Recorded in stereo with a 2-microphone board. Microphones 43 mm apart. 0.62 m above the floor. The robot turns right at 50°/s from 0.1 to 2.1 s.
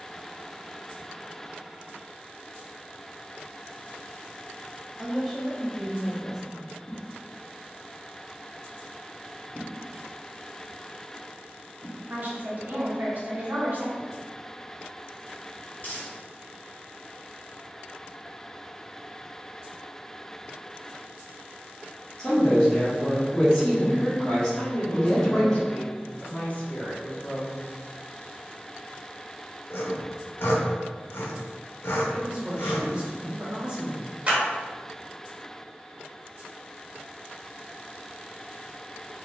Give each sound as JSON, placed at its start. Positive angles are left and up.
{"t": 5.0, "sound": "a woman speaking", "side_deg": -5, "distance_m": 0.7}
{"t": 6.9, "sound": "a whoosh", "side_deg": 25, "distance_m": 0.7}
{"t": 12.1, "sound": "a woman speaking", "side_deg": -40, "distance_m": 0.9}
{"t": 15.8, "sound": "a dropped coin", "side_deg": 45, "distance_m": 1.5}
{"t": 22.2, "sound": "a man speaking", "side_deg": 20, "distance_m": 1.2}
{"t": 24.6, "sound": "a woman speaking", "side_deg": 40, "distance_m": 1.3}
{"t": 29.7, "sound": "sawing", "side_deg": 65, "distance_m": 0.6}
{"t": 32.1, "sound": "a woman speaking", "side_deg": -25, "distance_m": 1.3}
{"t": 34.3, "sound": "a clap", "side_deg": -35, "distance_m": 1.4}